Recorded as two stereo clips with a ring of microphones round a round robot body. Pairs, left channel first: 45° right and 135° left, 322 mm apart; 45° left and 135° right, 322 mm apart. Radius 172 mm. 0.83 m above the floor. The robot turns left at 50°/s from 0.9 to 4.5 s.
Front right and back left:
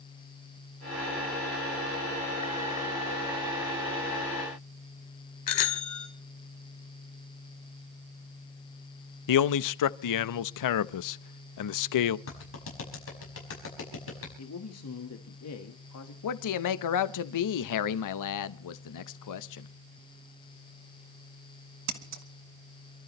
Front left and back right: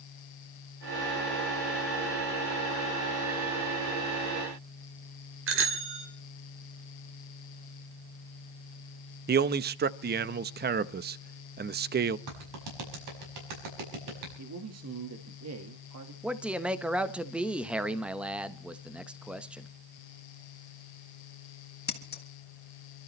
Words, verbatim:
He only struck the animal's carapace, and the scale... It will be seen that the A positive... What do you make her out to be, Harry, my lad, was the next question.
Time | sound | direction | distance
5.5 | a bicycle bell | 80° right | 2.5 m
9.3 | a man speaking | 75° right | 0.7 m
12.3 | a clap | 100° right | 6 m
14.4 | a man speaking | 90° right | 1.4 m
16.2 | a man speaking | 50° right | 0.9 m
21.9 | scissors | 105° left | 1.7 m